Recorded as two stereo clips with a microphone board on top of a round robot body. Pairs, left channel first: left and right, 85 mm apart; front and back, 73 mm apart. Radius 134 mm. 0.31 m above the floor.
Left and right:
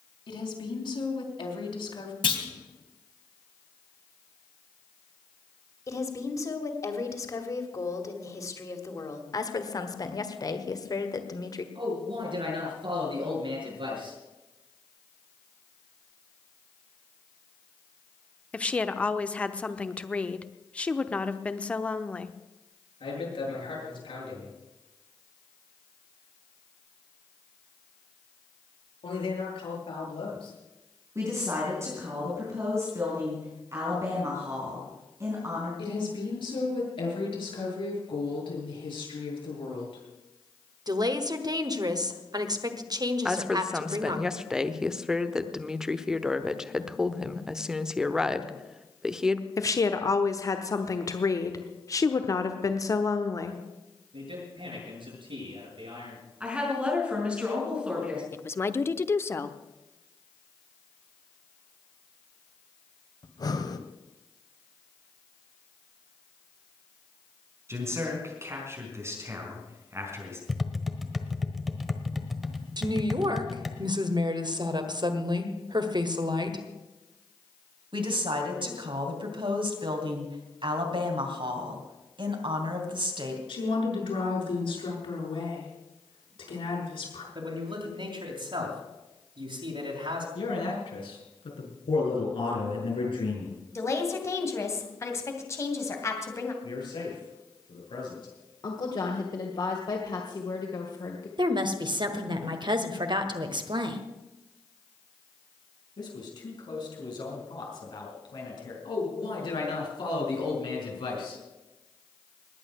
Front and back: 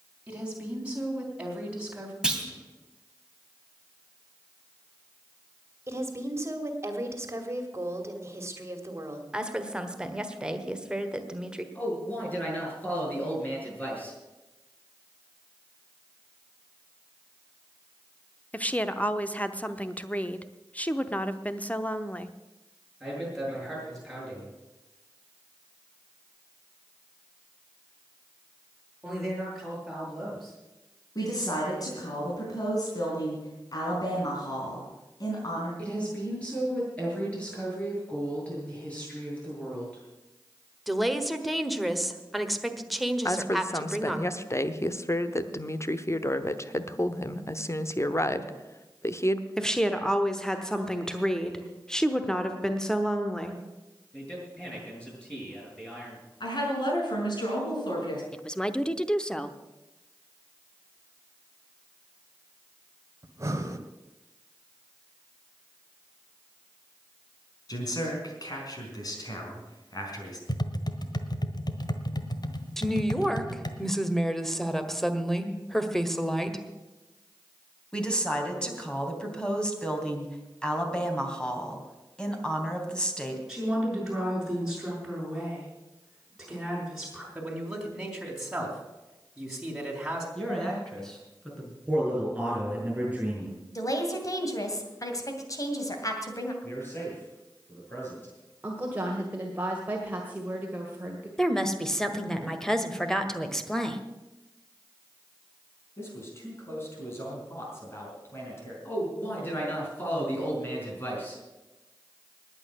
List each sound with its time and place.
0.3 s a woman speaking: 105° left, 4 m
2.2 s a clunk: 100° left, 3 m
5.9 s a woman speaking: 135° left, 2.5 m
9.3 s a woman speaking: 105° left, 1.8 m
11.8 s a man speaking: 70° right, 7.5 m
18.5 s a woman speaking: 35° left, 1.1 m
23.0 s a man speaking: 90° left, 8.5 m
29.0 s a man speaking: 90° left, 7.5 m
31.1 s a woman speaking: 35° right, 3.5 m
35.8 s a woman speaking: 75° left, 7.5 m
40.9 s a woman speaking: 90° right, 1.6 m
43.2 s a woman speaking: 10° right, 1.2 m
49.6 s a woman speaking: 75° left, 1.2 m
54.1 s a man speaking: 75° right, 7.5 m
56.4 s a woman speaking: 10° right, 6 m
58.3 s a woman speaking: 65° left, 1.0 m
63.2 s breathing: 130° left, 1.2 m
67.7 s a man speaking: 30° right, 4.5 m
70.5 s tapping: straight ahead, 1.5 m
72.8 s a woman speaking: 85° right, 1.8 m
77.9 s a woman speaking: 80° right, 3 m
83.5 s a woman speaking: 95° left, 7 m
87.3 s a man speaking: 100° right, 4 m
90.3 s a man speaking: 80° left, 4.5 m
91.9 s a man speaking: 105° left, 8 m
93.8 s a woman speaking: 35° left, 2.5 m
96.6 s a man speaking: 60° left, 9.5 m
98.6 s a woman speaking: 115° left, 2 m
101.4 s a woman speaking: 85° right, 1.6 m
106.0 s a man speaking: 55° left, 5 m
108.8 s a man speaking: 60° left, 5.5 m